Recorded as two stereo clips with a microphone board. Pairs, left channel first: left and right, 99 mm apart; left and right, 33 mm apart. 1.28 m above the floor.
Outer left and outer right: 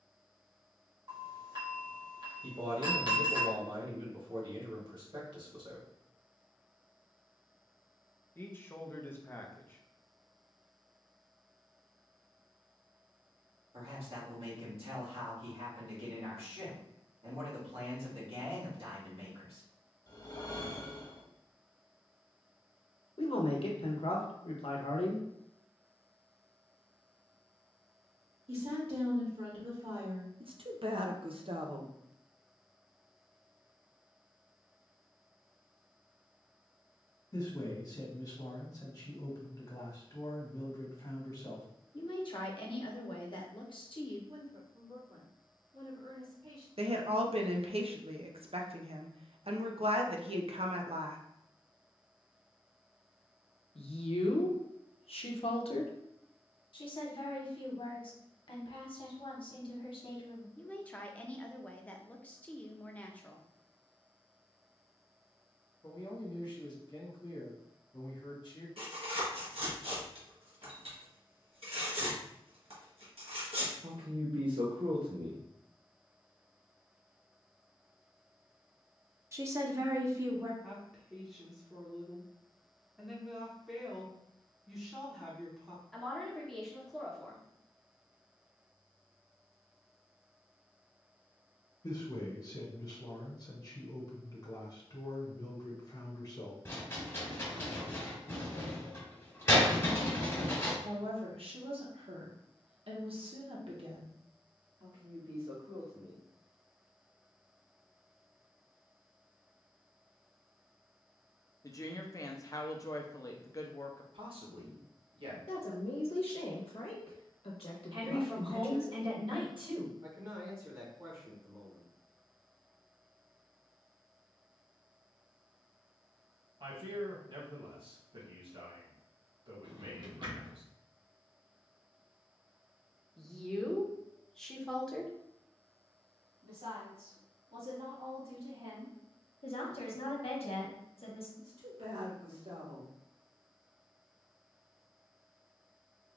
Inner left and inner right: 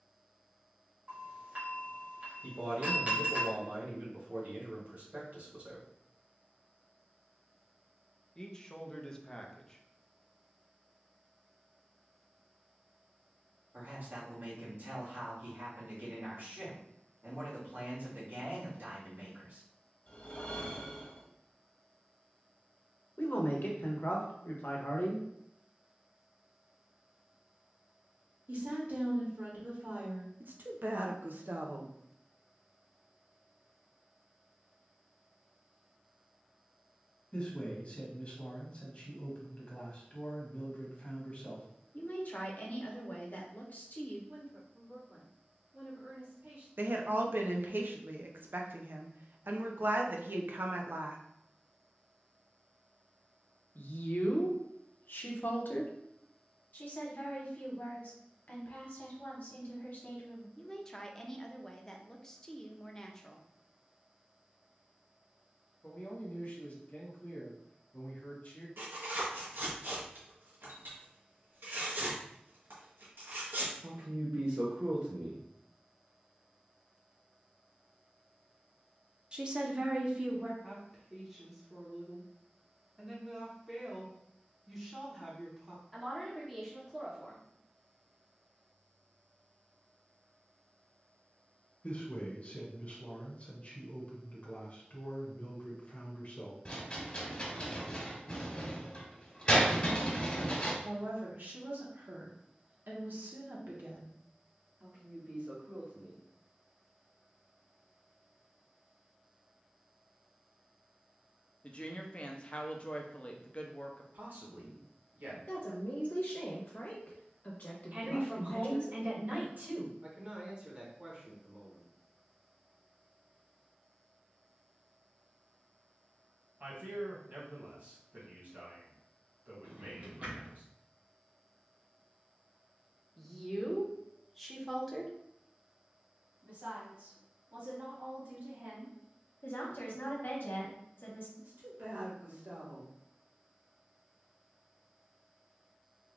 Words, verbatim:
He bought in on the Michelwall mine even before the interim prospectus was out. Each shouldered his package. Perhaps that will make him tell how he happened to get in our ship, and what are the plans of the gang of diamond makers. We will make it, Pencroft, replied Harding. He sat down in front of the fire. It's too bad of Gustavo. This way, said Miss Lawrence, and she opened a glass door, and Mildred found herself. You may try any other way that looks to you. Winthrop from Brooklyn, one of Ernest's patients. They had all been impatiently expecting him, and were glad that he had come at last. You? She faltered. She said very few words, and passed at once into her stateroom. You may try any other way that looks to you more natural. But we only knew she was getting clear when we heard cheers. How can you be so cruel to me? She said very few words. Have patience for a little, and if without fail, you shall have your pot. A modern abbreviation of chloroform. This way, said Miss Lawrence, and she opened a glass door, and Mildred found herself. However, she wasn't hurt, and was soon up again. How can you be so cruel to me? The junior fans howled joyfully at the good work of... Possibly, yeah. That's a measly shame, Frank, objected Henry from Holmes, and at night, too. I cannot answer that question at the moment. I fear, nevertheless, that he is dying, though it may be pronounced. You? She faltered. Besides, was it not all due to him? The doctor is not in bed yet, said Miss... It's too bad of Gustavo.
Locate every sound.
1.1 s a doorbell: 50° right (ahead or behind), 1.2 m
2.4 s a man speaking: 55° right (ahead or behind), 1.6 m
8.3 s a man speaking: 20° left (ahead or behind), 0.6 m
13.7 s a man speaking: 75° right (ahead or behind), 2.0 m
20.1 s a whoosh: 40° left (ahead or behind), 1.3 m
23.2 s a man speaking: 75° left (ahead or behind), 0.8 m
28.5 s a woman speaking: 70° right (ahead or behind), 1.9 m
30.4 s a woman speaking: 65° right (ahead or behind), 0.6 m
37.3 s a man speaking: 40° left (ahead or behind), 1.4 m
41.9 s a woman speaking: 55° left (ahead or behind), 1.0 m
44.3 s a woman speaking: 80° right, 2.0 m
46.8 s a woman speaking: 80° right, 0.6 m
53.8 s a woman speaking: 75° left (ahead or behind), 0.7 m
56.7 s a woman speaking: 55° left (ahead or behind), 1.1 m
60.6 s a woman speaking: 15° left (ahead or behind), 0.6 m
65.8 s a man speaking: 45° left (ahead or behind), 1.2 m
68.8 s tearing paper: 75° right (ahead or behind), 1.3 m
73.8 s a man speaking: 60° right (ahead or behind), 0.7 m
79.3 s a woman speaking: 30° right (ahead or behind), 0.6 m
80.6 s a woman speaking: 5° right (ahead or behind), 0.9 m
85.9 s a woman speaking: 5° left (ahead or behind), 0.8 m
91.8 s a man speaking: 40° left (ahead or behind), 1.2 m
96.7 s a rattle: 25° left (ahead or behind), 1.3 m
100.8 s a woman speaking: 70° right (ahead or behind), 1.1 m
104.8 s a man speaking: 75° right (ahead or behind), 1.5 m
111.6 s a woman speaking: 35° left (ahead or behind), 0.6 m
114.1 s a man speaking: 65° right (ahead or behind), 1.2 m
115.5 s a woman speaking: 65° left (ahead or behind), 0.9 m
117.9 s a woman speaking: 60° right (ahead or behind), 1.6 m
120.0 s a man speaking: 30° right (ahead or behind), 1.0 m
126.6 s a man speaking: 60° right (ahead or behind), 1.8 m
129.6 s a drawer: 50° right (ahead or behind), 1.0 m
133.2 s a woman speaking: 5° left (ahead or behind), 0.8 m
136.4 s a woman speaking: 65° right (ahead or behind), 1.7 m
139.4 s a woman speaking: 75° left (ahead or behind), 1.0 m
141.4 s a woman speaking: 75° right (ahead or behind), 1.8 m